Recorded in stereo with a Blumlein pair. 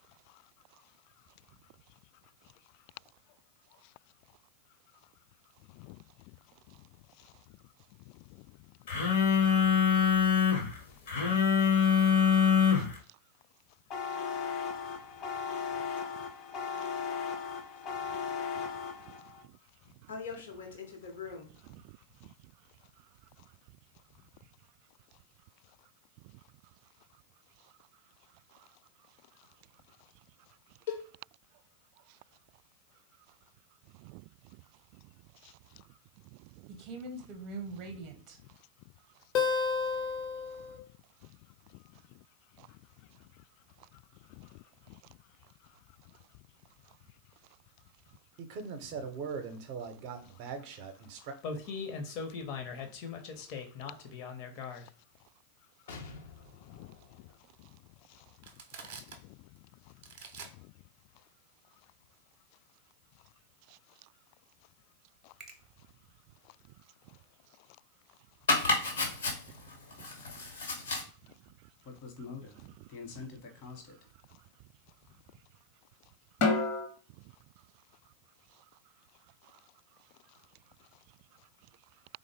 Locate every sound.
8.9 s a phone buzzing: 55° left, 1.0 m
13.9 s a buzzer: 35° left, 0.6 m
20.1 s a woman speaking: 65° left, 0.8 m
30.9 s a cowbell: 60° left, 0.9 m
36.7 s a woman speaking: 35° right, 0.8 m
39.4 s a guitar: 40° left, 0.7 m
48.4 s a man speaking: 45° right, 0.7 m
51.4 s a man speaking: 45° left, 0.8 m
55.9 s an explosion: 60° left, 0.7 m
58.4 s crushing: 50° right, 0.7 m
65.4 s a finger snap: 20° right, 0.7 m
68.5 s chopping: 65° left, 1.1 m
71.8 s a man speaking: 40° left, 1.0 m
76.4 s a snare drum: 45° left, 0.9 m